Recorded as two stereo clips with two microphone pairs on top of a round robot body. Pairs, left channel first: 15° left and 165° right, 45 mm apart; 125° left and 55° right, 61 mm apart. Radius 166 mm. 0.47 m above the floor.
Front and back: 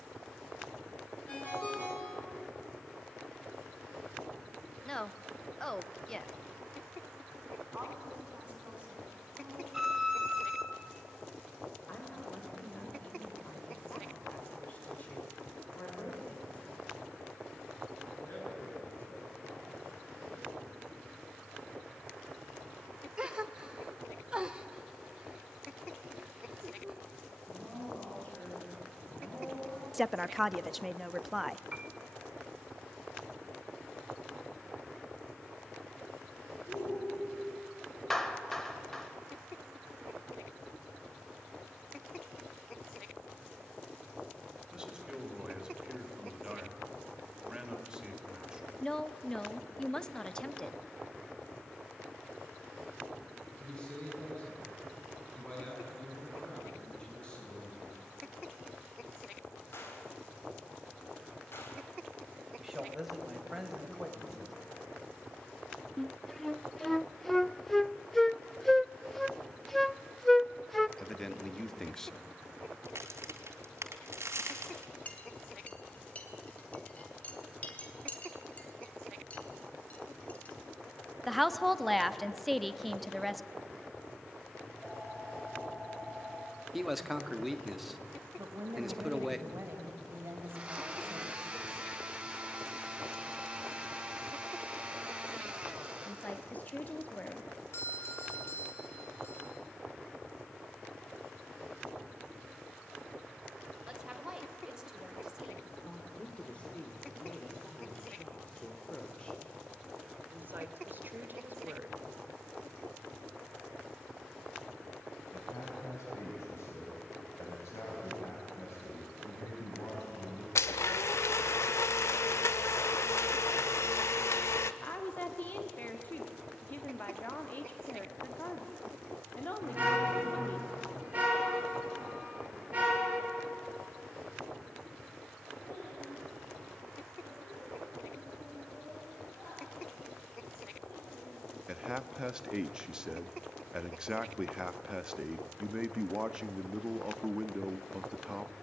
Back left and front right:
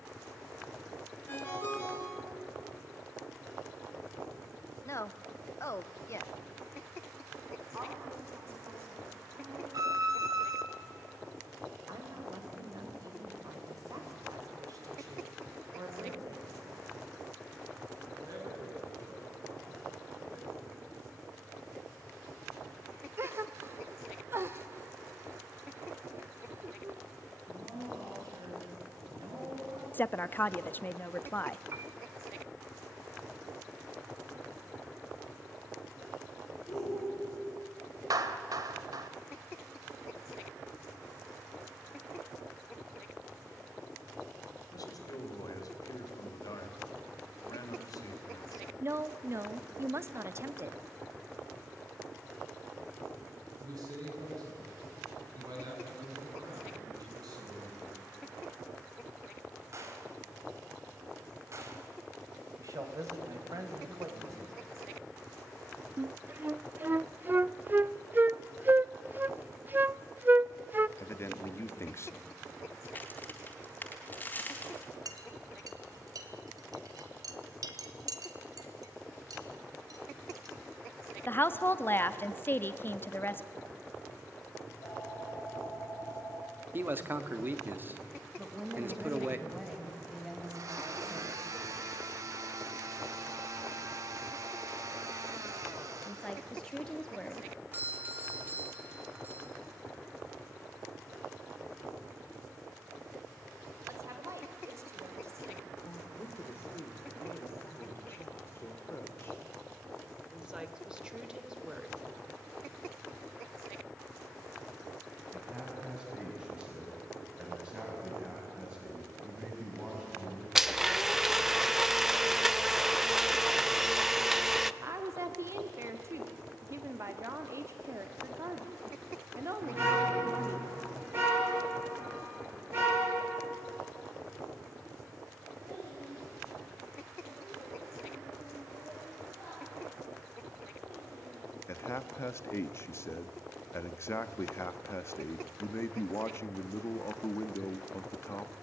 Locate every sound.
1.3 s a ringtone: 70° left, 7 m
4.8 s a woman speaking: 95° left, 1.1 m
7.7 s a woman speaking: 105° right, 5 m
9.7 s a violin: 85° right, 1.3 m
11.9 s a woman speaking: 40° right, 3.5 m
18.2 s a man speaking: 30° right, 8.5 m
23.2 s a gasp: 100° right, 1.1 m
27.5 s a woman speaking: 40° right, 9 m
29.9 s a woman speaking: 130° left, 0.7 m
31.7 s a piano: 95° right, 1.1 m
36.7 s a shout: 40° left, 8 m
38.1 s a clap: 70° right, 1.9 m
44.7 s a man speaking: 125° left, 3.5 m
48.8 s a woman speaking: 60° right, 1.2 m
53.6 s a man speaking: 55° right, 7.5 m
59.7 s a gunshot: 15° right, 4 m
62.6 s a man speaking: 85° right, 3 m
66.0 s a flute: 80° right, 0.5 m
71.0 s a man speaking: 95° left, 1.4 m
72.8 s a crack: 170° right, 2.5 m
75.0 s a clink: 45° right, 2.5 m
81.3 s a woman speaking: 115° left, 1.2 m
84.6 s a phone ringing: 120° left, 4.5 m
86.7 s a man speaking: 90° right, 1.8 m
88.4 s a woman speaking: 140° right, 3 m
90.4 s a blender: 95° right, 0.7 m
96.0 s a woman speaking: 55° left, 1.5 m
97.7 s a doorbell: straight ahead, 3.5 m
103.9 s a woman speaking: 95° right, 2.5 m
105.8 s a woman speaking: 80° left, 2.5 m
110.3 s a woman speaking: 130° right, 2 m
115.3 s a man speaking: 20° left, 4.5 m
120.5 s a blender: 30° left, 0.6 m
124.8 s a woman speaking: 30° right, 1.5 m
129.6 s a car horn: 105° right, 7.5 m
135.6 s a child speaking: straight ahead, 9 m
141.7 s a man speaking: 140° left, 0.9 m